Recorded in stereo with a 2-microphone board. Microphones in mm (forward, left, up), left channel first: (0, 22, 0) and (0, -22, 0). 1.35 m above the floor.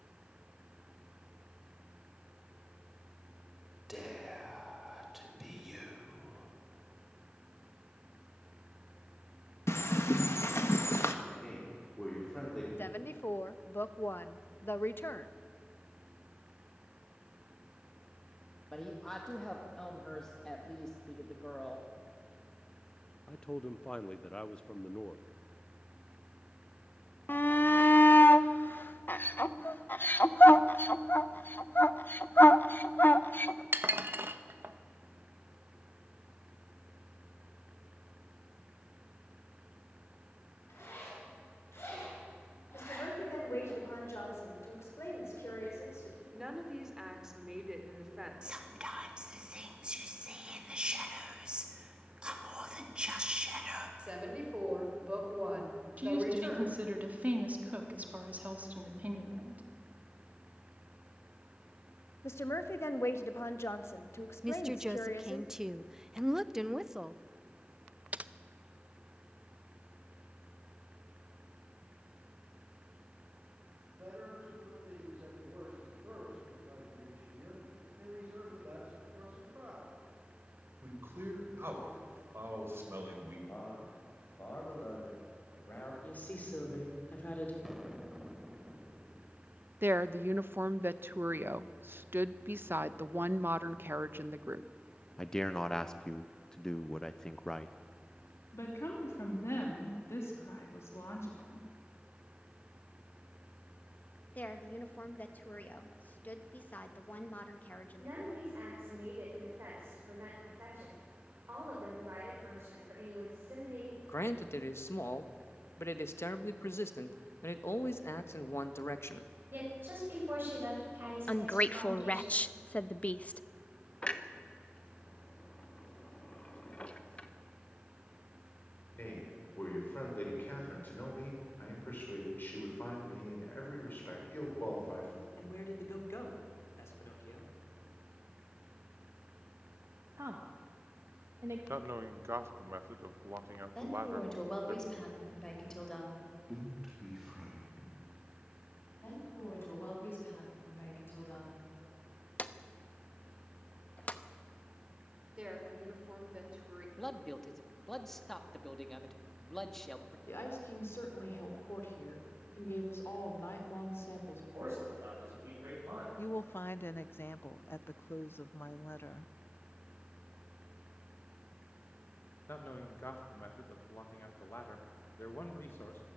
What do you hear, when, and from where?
3.9 s whispering: 5° right (ahead or behind), 5 m
9.7 s a bird: 75° left (ahead or behind), 1.4 m
11.4 s a man speaking: 20° left (ahead or behind), 4.5 m
12.8 s a woman speaking: 60° left (ahead or behind), 1.0 m
18.7 s a woman speaking: 10° left (ahead or behind), 1.9 m
23.3 s a man speaking: 25° left (ahead or behind), 0.6 m
27.3 s a shout: 45° left (ahead or behind), 0.9 m
33.7 s dishes clattering: 55° right (ahead or behind), 1.0 m
40.7 s a zipper: 65° left (ahead or behind), 6.5 m
42.7 s a woman speaking: 85° left, 6.5 m
46.3 s a woman speaking: 10° right (ahead or behind), 3.5 m
48.4 s whispering: 25° right (ahead or behind), 3 m
54.0 s a woman speaking: 30° right (ahead or behind), 5 m
56.0 s a woman speaking: 35° right (ahead or behind), 3 m
62.2 s a woman speaking: 80° left, 1.5 m
64.4 s a woman speaking: 10° right (ahead or behind), 0.7 m
68.1 s typing on a keyboard: 35° right (ahead or behind), 0.6 m
73.9 s a man speaking: 50° right (ahead or behind), 5 m
80.8 s a man speaking: 65° right (ahead or behind), 5 m
83.5 s a man speaking: 45° left (ahead or behind), 6.5 m
86.0 s a woman speaking: 40° left (ahead or behind), 5 m
87.7 s an explosion: 5° right (ahead or behind), 1.9 m
89.8 s a woman speaking: 55° right (ahead or behind), 0.8 m
95.2 s a man speaking: 15° left (ahead or behind), 0.7 m
98.5 s a woman speaking: 85° left, 3 m
104.3 s a woman speaking: 35° left (ahead or behind), 1.9 m
108.0 s a woman speaking: 65° right (ahead or behind), 4.5 m
114.1 s a man speaking: 70° left (ahead or behind), 1.4 m
119.5 s a woman speaking: 55° right (ahead or behind), 8 m
121.3 s a woman speaking: 30° left (ahead or behind), 0.7 m
124.0 s a clunk: 25° left (ahead or behind), 1.2 m
128.9 s a man speaking: 50° left (ahead or behind), 6 m
135.4 s a man speaking: 75° left (ahead or behind), 4 m
140.2 s a woman speaking: 85° right, 1.5 m
141.7 s a man speaking: 75° right (ahead or behind), 1.3 m
143.8 s a woman speaking: 10° left (ahead or behind), 5 m
146.5 s a man speaking: 15° right (ahead or behind), 3 m
149.0 s a woman speaking: 55° left (ahead or behind), 9 m
152.4 s a drawer: 35° left (ahead or behind), 0.9 m
155.4 s a woman speaking: 25° right (ahead or behind), 5 m
157.0 s a man speaking: 10° left (ahead or behind), 1.8 m
160.3 s a woman speaking: 65° left (ahead or behind), 4 m
164.5 s a man speaking: 80° right, 9.5 m
166.2 s a woman speaking: 60° left (ahead or behind), 0.7 m
172.5 s a man speaking: 65° left (ahead or behind), 1.6 m